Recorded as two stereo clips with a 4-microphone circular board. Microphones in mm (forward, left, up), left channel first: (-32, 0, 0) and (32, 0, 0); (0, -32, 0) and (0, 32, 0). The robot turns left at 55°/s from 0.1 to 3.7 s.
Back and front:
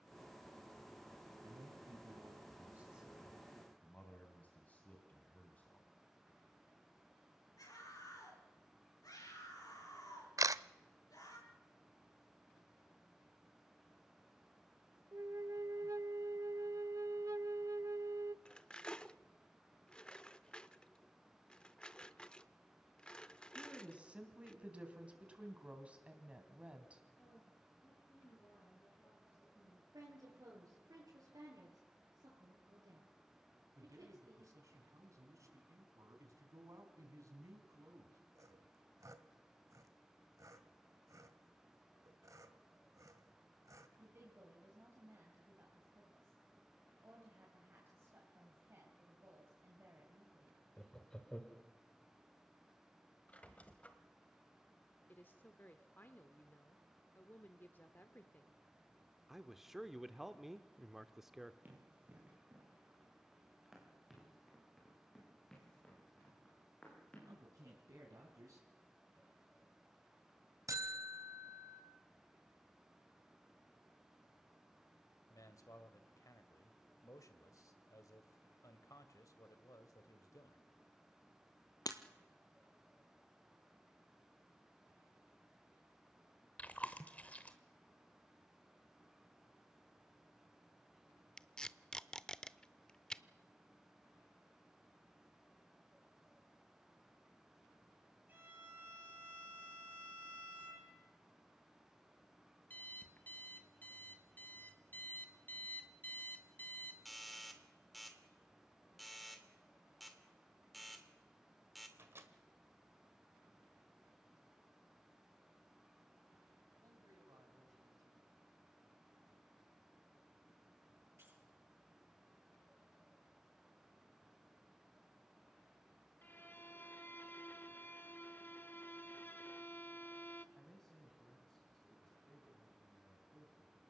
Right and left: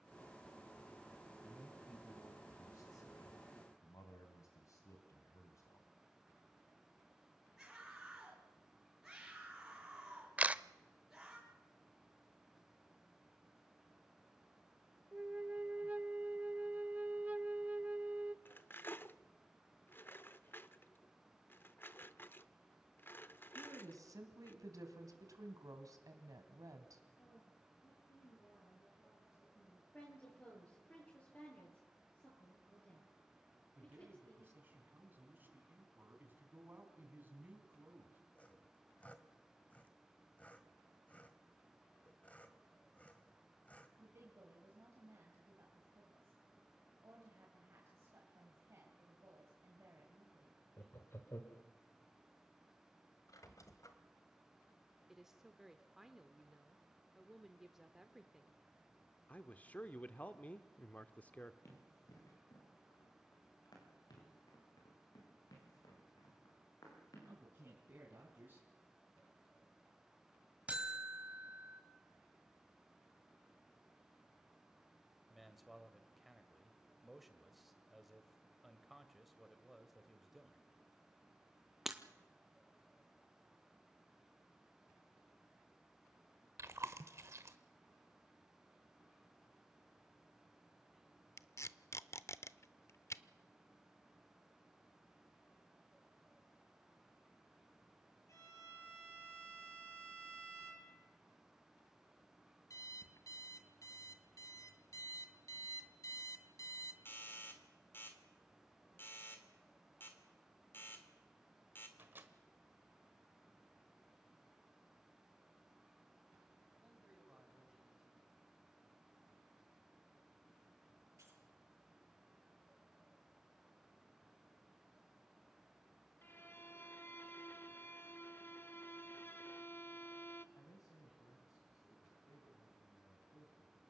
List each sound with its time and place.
1.4 s a man speaking: 10° left, 2.5 m; by 5.9 s 115° right, 2.5 m
7.6 s a scream: 175° left, 7.5 m
10.4 s a camera shutter: 20° left, 0.5 m
15.1 s a flute: 25° left, 0.6 m
18.4 s cutlery clinking: 115° right, 0.6 m
23.6 s a woman speaking: 70° left, 3.5 m
27.2 s a woman speaking: 120° right, 8 m
29.9 s a woman speaking: 25° right, 8.5 m
33.8 s a man speaking: 30° left, 3.5 m
38.4 s sawing: 25° right, 1.5 m
44.0 s a woman speaking: 50° left, 3.5 m
50.8 s laughter: 110° right, 1.7 m
53.3 s a squeak: 115° right, 1.5 m
55.1 s a woman speaking: 170° left, 1.1 m
59.3 s a man speaking: 80° right, 0.7 m
61.6 s running footsteps: 60° right, 7.5 m; by 67.3 s 115° right, 9.5 m
67.2 s a man speaking: 30° left, 4 m
70.7 s a buzzer: 20° left, 3.5 m
75.3 s a man speaking: 175° left, 1.9 m
81.8 s breaking glass: 175° left, 1.6 m
86.6 s chewing: 120° left, 1.2 m
91.4 s tape being pulled: 105° right, 0.5 m
98.3 s a violin: 60° right, 9.5 m
102.7 s an alarm clock: 120° right, 1.6 m
107.0 s a doorbell: 90° right, 2 m
112.0 s a microwave: 40° left, 1.8 m
116.8 s a man speaking: 10° left, 4 m
121.2 s keys jangling: 45° left, 8 m
126.2 s a violin: 135° right, 0.8 m
130.6 s a man speaking: 100° right, 3 m